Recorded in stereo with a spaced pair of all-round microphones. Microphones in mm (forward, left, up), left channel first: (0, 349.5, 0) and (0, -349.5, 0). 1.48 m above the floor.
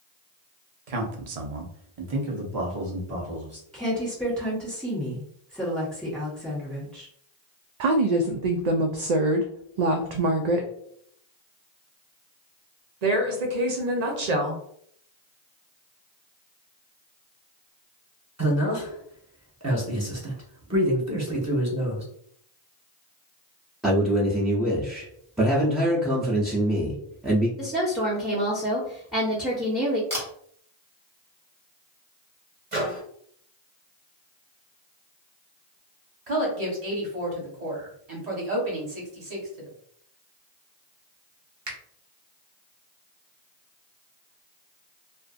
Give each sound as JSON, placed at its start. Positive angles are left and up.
{"t": 0.9, "sound": "a man speaking", "side_deg": -65, "distance_m": 0.8}
{"t": 3.7, "sound": "a woman speaking", "side_deg": 0, "distance_m": 1.2}
{"t": 7.8, "sound": "a woman speaking", "side_deg": -90, "distance_m": 0.5}
{"t": 13.0, "sound": "a woman speaking", "side_deg": -80, "distance_m": 0.8}
{"t": 18.4, "sound": "a man speaking", "side_deg": -25, "distance_m": 0.8}
{"t": 23.8, "sound": "a man speaking", "side_deg": 0, "distance_m": 0.5}
{"t": 27.6, "sound": "a woman speaking", "side_deg": 0, "distance_m": 0.6}
{"t": 30.1, "sound": "a camera shutter", "side_deg": -35, "distance_m": 1.4}
{"t": 32.7, "sound": "a microwave", "side_deg": -50, "distance_m": 1.3}
{"t": 36.3, "sound": "a woman speaking", "side_deg": -70, "distance_m": 1.3}
{"t": 41.7, "sound": "a finger snap", "side_deg": -60, "distance_m": 0.9}